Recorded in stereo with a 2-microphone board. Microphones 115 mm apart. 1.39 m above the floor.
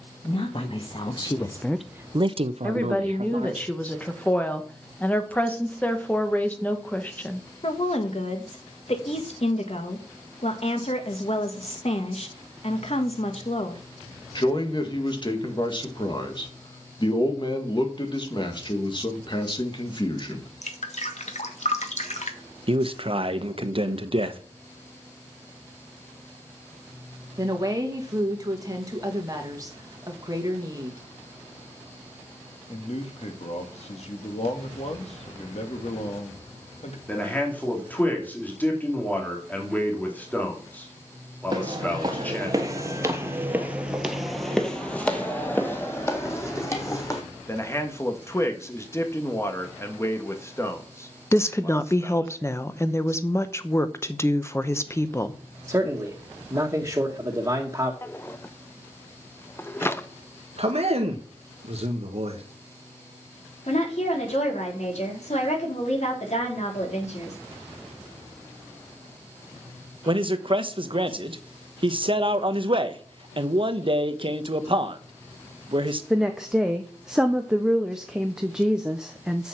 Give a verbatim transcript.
Not by myself, she whispered, lifting for Everybody knew that she was a trefoil, and her presence therefore raised no question. For woolen goods, the East Indigo will answer as well as the Spanish, and comes much lower. Showing that he was taken by surprise, the old man looked at his master with some passing confusion. He was tried and condemned to death. Then away he flew to attend to other matters of greater need. In newspaper offices you belong at once, and you never belong. Then a handful of twigs is dipped in water and weighed with stones, while a spell is chanted. Then a handful of twigs is dipped in water and weighed with stones. This could not be helped now, and there was much work to do for his people. Certainly, nothing short of a divine power. Come in, resumed the voice. We're not here on a joyride, Major, so I reckon we'll leave out the dime novel adventures. When his request was granted, he set out on his way, and one day came to a pond, where his... The next day, some of the rulers came to Jesus and said,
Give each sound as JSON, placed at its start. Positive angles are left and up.
{"t": 0.2, "sound": "a woman speaking", "side_deg": 55, "distance_m": 1.6}
{"t": 2.6, "sound": "a woman speaking", "side_deg": 15, "distance_m": 1.4}
{"t": 7.6, "sound": "a woman speaking", "side_deg": 65, "distance_m": 1.5}
{"t": 14.3, "sound": "a man speaking", "side_deg": 45, "distance_m": 1.9}
{"t": 20.6, "sound": "dripping", "side_deg": 85, "distance_m": 1.4}
{"t": 22.7, "sound": "a man speaking", "side_deg": -50, "distance_m": 1.0}
{"t": 27.4, "sound": "a woman speaking", "side_deg": -30, "distance_m": 2.0}
{"t": 32.7, "sound": "a man speaking", "side_deg": 70, "distance_m": 1.6}
{"t": 37.1, "sound": "a man speaking", "side_deg": 15, "distance_m": 2.5}
{"t": 41.5, "sound": "footsteps", "side_deg": -35, "distance_m": 2.5}
{"t": 47.5, "sound": "a man speaking", "side_deg": 25, "distance_m": 1.6}
{"t": 51.3, "sound": "a woman speaking", "side_deg": 25, "distance_m": 0.8}
{"t": 55.7, "sound": "a man speaking", "side_deg": -25, "distance_m": 1.3}
{"t": 58.0, "sound": "a drawer", "side_deg": 20, "distance_m": 0.6}
{"t": 60.6, "sound": "a man speaking", "side_deg": -65, "distance_m": 1.4}
{"t": 63.7, "sound": "a woman speaking", "side_deg": 85, "distance_m": 3.5}
{"t": 70.1, "sound": "a man speaking", "side_deg": -50, "distance_m": 0.9}
{"t": 76.1, "sound": "a woman speaking", "side_deg": -5, "distance_m": 0.8}